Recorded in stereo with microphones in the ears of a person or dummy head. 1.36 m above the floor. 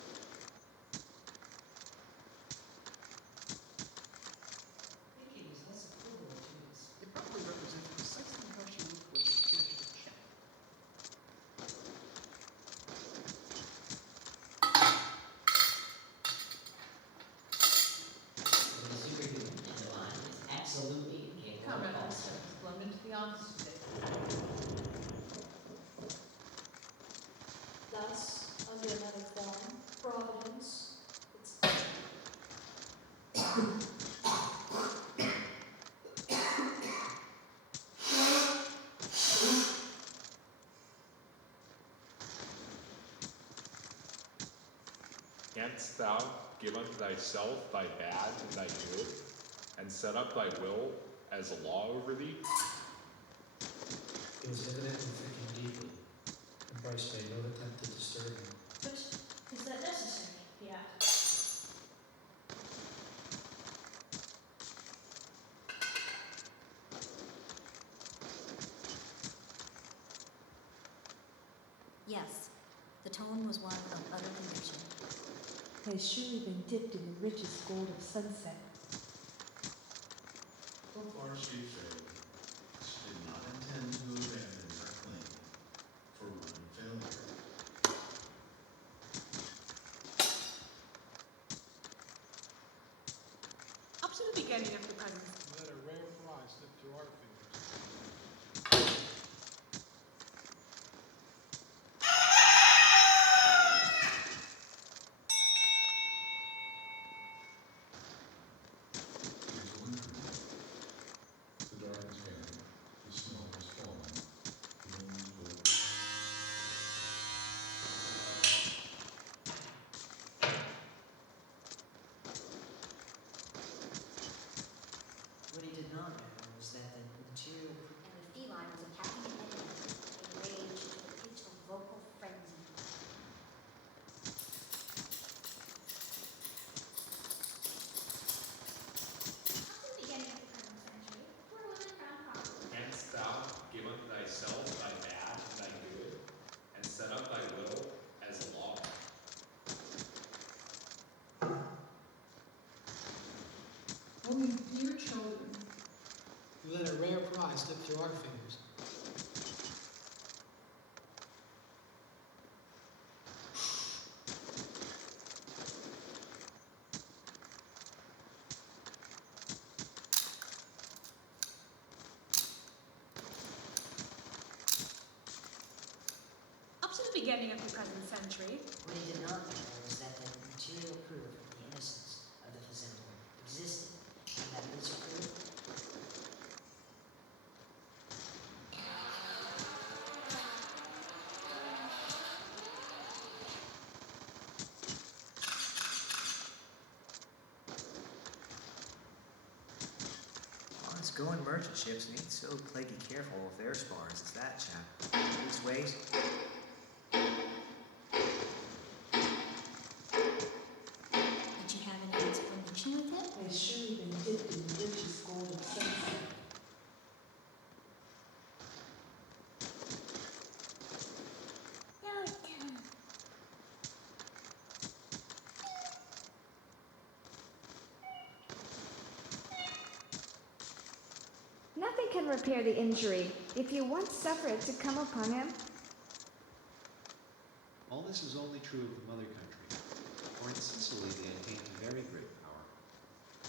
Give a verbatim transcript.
It probably represents precisely how she looked when she finished the check. The superhuman in the line is absolutely incapable. Comrade Ulster has flown into the office today. Thus, under another form, Providence, it's Canst thou give unto thyself thy bad and thy good, and set up thy will as a law over thee? He was evidently thinking deeply, and Bryce made no attempt to disturb him. But is that necessary? He asked. Yes, the tone was one of utter conviction. Has surely been dipped in the richest gold of sunset. So far she failed. She did not intend to abandon her claim for one failure. Up to the beginning of the present. Let a rare fly slip through our fingers. What he did not know was that the material... And the feline was attacking an enemy, enraged to the pitch of vocal frenzy. Up to the beginning of the present century, poor women found problems. Canst thou give unto thyself thy bad and thy good, and set up thy will as a law? Oh, you dear children, you let a rare prize slip through our fingers. Up to the beginning of the present century, what he did not know was that the material proof of the innocence of the Fazendor existed. That is true. Honest going merchant ships ain't so plaguey careful with their spars as that chap. These ways. Did you have any explanation with it? Has surely been dipped in the richest gold of sunset. No, it can't. Nothing can repair the injury if you once suffer it to come upon him. All this is only true of the mother country, for in Sicily they attained to very great power.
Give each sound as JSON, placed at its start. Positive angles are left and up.
{"t": 5.2, "sound": "a man speaking", "side_deg": -55, "distance_m": 6.0}
{"t": 7.0, "sound": "a man speaking", "side_deg": -65, "distance_m": 1.6}
{"t": 9.2, "sound": "an alarm clock", "side_deg": -45, "distance_m": 1.6}
{"t": 14.6, "sound": "dishes clattering", "side_deg": -25, "distance_m": 0.6}
{"t": 18.8, "sound": "a man speaking", "side_deg": -55, "distance_m": 5.5}
{"t": 21.6, "sound": "a woman speaking", "side_deg": -15, "distance_m": 3.0}
{"t": 23.8, "sound": "an explosion", "side_deg": 55, "distance_m": 1.7}
{"t": 25.3, "sound": "knocking", "side_deg": -65, "distance_m": 2.5}
{"t": 27.9, "sound": "a woman speaking", "side_deg": 40, "distance_m": 4.5}
{"t": 31.6, "sound": "hammering", "side_deg": 20, "distance_m": 1.0}
{"t": 33.3, "sound": "throat clearing", "side_deg": -45, "distance_m": 5.5}
{"t": 45.5, "sound": "a man speaking", "side_deg": -35, "distance_m": 1.3}
{"t": 52.4, "sound": "a squeak", "side_deg": 60, "distance_m": 1.7}
{"t": 54.4, "sound": "a man speaking", "side_deg": 40, "distance_m": 4.0}
{"t": 58.8, "sound": "a woman speaking", "side_deg": 0, "distance_m": 3.5}
{"t": 61.0, "sound": "breaking glass", "side_deg": -10, "distance_m": 4.5}
{"t": 65.7, "sound": "dishes clattering", "side_deg": 35, "distance_m": 2.0}
{"t": 72.1, "sound": "a woman speaking", "side_deg": 75, "distance_m": 1.0}
{"t": 75.8, "sound": "a woman speaking", "side_deg": -30, "distance_m": 1.1}
{"t": 80.9, "sound": "a man speaking", "side_deg": -20, "distance_m": 6.5}
{"t": 87.8, "sound": "chopping", "side_deg": -70, "distance_m": 0.7}
{"t": 90.2, "sound": "breaking glass", "side_deg": 25, "distance_m": 0.6}
{"t": 94.0, "sound": "a woman speaking", "side_deg": -85, "distance_m": 1.0}
{"t": 95.4, "sound": "a man speaking", "side_deg": -5, "distance_m": 1.9}
{"t": 98.7, "sound": "a door slam", "side_deg": 5, "distance_m": 0.8}
{"t": 102.0, "sound": "a bird", "side_deg": 65, "distance_m": 1.4}
{"t": 105.3, "sound": "a bell", "side_deg": -10, "distance_m": 1.4}
{"t": 109.5, "sound": "a man speaking", "side_deg": -35, "distance_m": 5.5}
{"t": 115.7, "sound": "a buzzer", "side_deg": -85, "distance_m": 2.5}
{"t": 119.5, "sound": "a microwave", "side_deg": 85, "distance_m": 1.5}
{"t": 125.5, "sound": "a man speaking", "side_deg": 45, "distance_m": 2.0}
{"t": 128.0, "sound": "a woman speaking", "side_deg": 0, "distance_m": 3.5}
{"t": 134.4, "sound": "scissors", "side_deg": 25, "distance_m": 3.0}
{"t": 139.7, "sound": "a woman speaking", "side_deg": -45, "distance_m": 1.9}
{"t": 142.7, "sound": "a man speaking", "side_deg": -50, "distance_m": 3.5}
{"t": 148.8, "sound": "a gunshot", "side_deg": -65, "distance_m": 0.9}
{"t": 151.4, "sound": "knocking", "side_deg": -80, "distance_m": 2.0}
{"t": 154.2, "sound": "a woman speaking", "side_deg": 85, "distance_m": 2.5}
{"t": 156.6, "sound": "a man speaking", "side_deg": 85, "distance_m": 1.7}
{"t": 163.5, "sound": "breathing", "side_deg": 35, "distance_m": 0.8}
{"t": 170.1, "sound": "a camera shutter", "side_deg": -80, "distance_m": 0.8}
{"t": 176.8, "sound": "a woman speaking", "side_deg": -75, "distance_m": 1.0}
{"t": 178.8, "sound": "a man speaking", "side_deg": 5, "distance_m": 3.0}
{"t": 184.3, "sound": "a finger snap", "side_deg": 35, "distance_m": 6.5}
{"t": 188.7, "sound": "a zipper", "side_deg": -35, "distance_m": 1.5}
{"t": 195.4, "sound": "a camera shutter", "side_deg": 20, "distance_m": 2.0}
{"t": 200.8, "sound": "a man speaking", "side_deg": 65, "distance_m": 1.2}
{"t": 205.1, "sound": "ticking", "side_deg": 45, "distance_m": 1.0}
{"t": 211.6, "sound": "a woman speaking", "side_deg": 75, "distance_m": 1.4}
{"t": 213.3, "sound": "a woman speaking", "side_deg": -5, "distance_m": 3.5}
{"t": 215.6, "sound": "a drawer", "side_deg": 40, "distance_m": 2.0}
{"t": 222.0, "sound": "a child speaking", "side_deg": 15, "distance_m": 0.5}
{"t": 225.6, "sound": "a cat meowing", "side_deg": -35, "distance_m": 1.3}
{"t": 231.8, "sound": "a woman speaking", "side_deg": -10, "distance_m": 0.6}
{"t": 237.9, "sound": "a man speaking", "side_deg": -70, "distance_m": 0.9}